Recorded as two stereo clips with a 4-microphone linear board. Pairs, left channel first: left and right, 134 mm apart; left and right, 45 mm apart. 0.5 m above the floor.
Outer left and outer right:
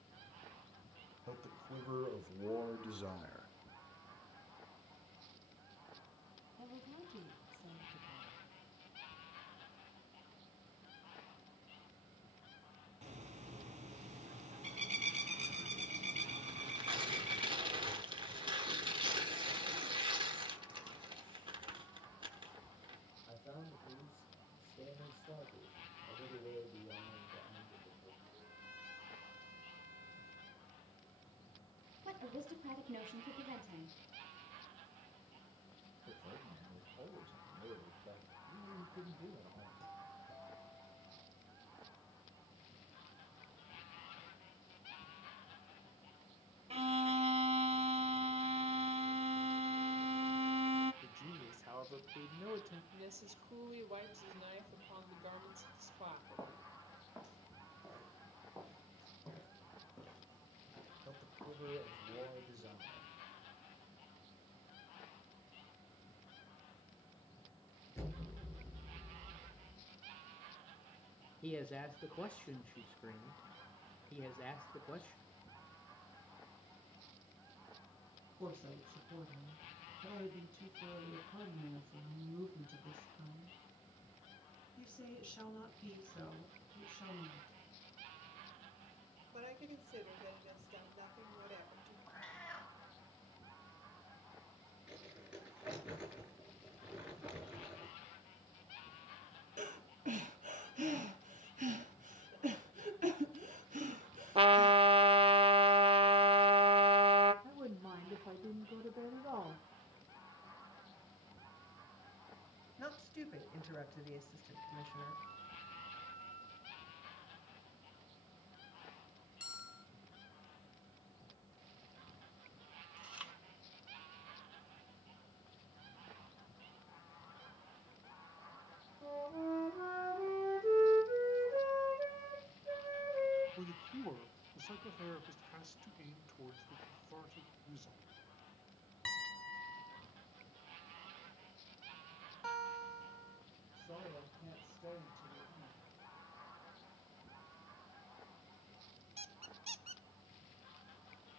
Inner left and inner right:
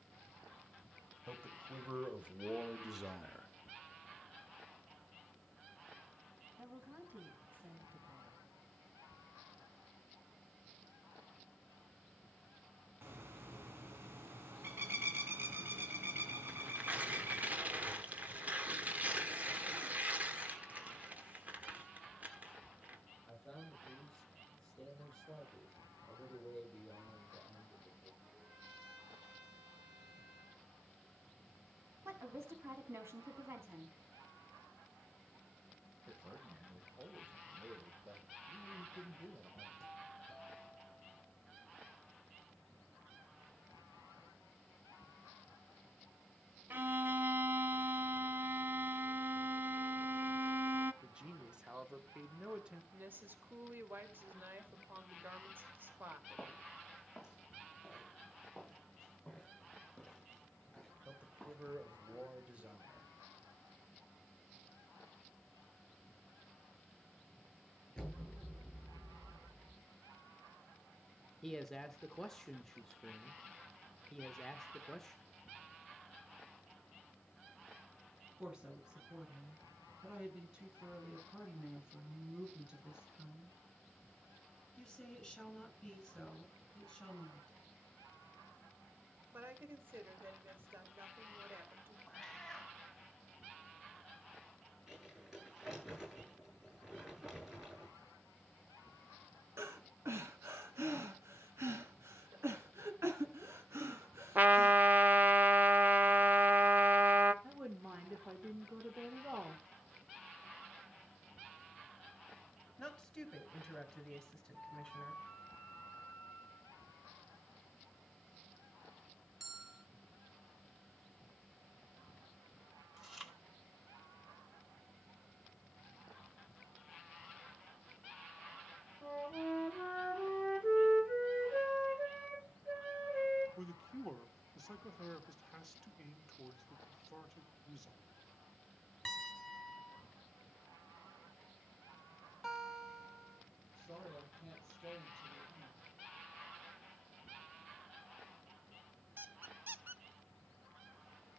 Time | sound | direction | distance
1.3 | a man speaking | 50° right (ahead or behind) | 2 m
6.6 | a woman speaking | 45° right (ahead or behind) | 3 m
13.0 | a bird | 60° right (ahead or behind) | 1.7 m
16.5 | tearing paper | 40° right (ahead or behind) | 1.3 m
23.3 | a man speaking | 15° left (ahead or behind) | 8.5 m
28.2 | a trumpet | 15° right (ahead or behind) | 6.5 m
32.0 | a woman speaking | 75° right (ahead or behind) | 4 m
36.1 | a man speaking | 35° right (ahead or behind) | 1.7 m
39.8 | a doorbell | centre (ahead or behind) | 8 m
46.7 | a violin | 50° right (ahead or behind) | 0.6 m
51.0 | a man speaking | 25° right (ahead or behind) | 1.1 m
52.9 | a woman speaking | 50° right (ahead or behind) | 1.6 m
56.3 | footsteps | 10° right (ahead or behind) | 8 m
61.0 | a man speaking | 30° right (ahead or behind) | 2.5 m
68.0 | an explosion | 15° left (ahead or behind) | 8 m
71.4 | a man speaking | 10° left (ahead or behind) | 1.0 m
78.4 | a woman speaking | 15° right (ahead or behind) | 6 m
84.8 | a woman speaking | 10° left (ahead or behind) | 7 m
89.3 | a woman speaking | 60° right (ahead or behind) | 2 m
92.1 | a cat meowing | 10° left (ahead or behind) | 2.5 m
94.9 | crumpling | 10° right (ahead or behind) | 9 m
99.6 | breathing | 80° right | 2 m
104.3 | a trumpet | 45° right (ahead or behind) | 0.7 m
107.4 | a woman speaking | 25° right (ahead or behind) | 1.5 m
112.8 | a woman speaking | 10° left (ahead or behind) | 2.5 m
114.5 | a flute | 5° left (ahead or behind) | 2.5 m
119.4 | a bell | 5° right (ahead or behind) | 1.7 m
123.0 | chewing | 10° right (ahead or behind) | 2.5 m
129.0 | a flute | 25° right (ahead or behind) | 5 m
133.6 | a man speaking | 5° left (ahead or behind) | 1.1 m
139.1 | a piano | 5° left (ahead or behind) | 1.6 m
142.4 | a guitar | 5° right (ahead or behind) | 3 m
143.8 | a woman speaking | 15° left (ahead or behind) | 10 m
149.2 | a squeak | 50° right (ahead or behind) | 0.5 m